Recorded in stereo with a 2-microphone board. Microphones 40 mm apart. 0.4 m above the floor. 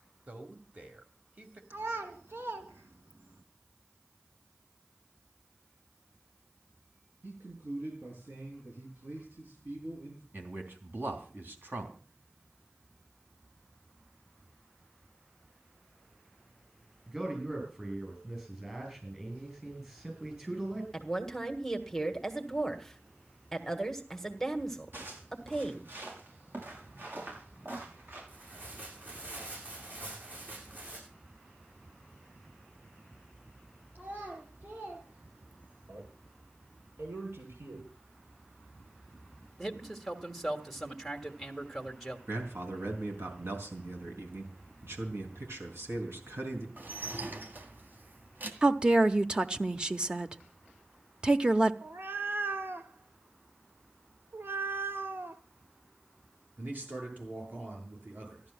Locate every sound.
0.3 s a man speaking: 35° right (ahead or behind), 2.5 m
1.7 s a child speaking: 75° right (ahead or behind), 3.5 m
7.2 s a man speaking: 70° right (ahead or behind), 7.5 m
10.3 s a man speaking: 55° right (ahead or behind), 3.5 m
17.1 s a man speaking: 15° right (ahead or behind), 8 m
20.9 s a woman speaking: 10° left (ahead or behind), 1.5 m
24.9 s footsteps: 60° right (ahead or behind), 6.5 m; by 28.2 s 55° right (ahead or behind), 10.5 m
28.3 s tearing paper: 45° right (ahead or behind), 9.5 m
34.0 s a child speaking: 50° right (ahead or behind), 7.5 m
35.9 s a man speaking: 80° right, 10 m
39.6 s a man speaking: centre (ahead or behind), 1.4 m
42.3 s a man speaking: 70° right (ahead or behind), 4.5 m
46.8 s dishes clattering: 45° right (ahead or behind), 2 m
48.6 s a woman speaking: 20° right (ahead or behind), 0.8 m
51.8 s a cat meowing: 65° right (ahead or behind), 0.8 m
56.6 s a man speaking: 45° right (ahead or behind), 7 m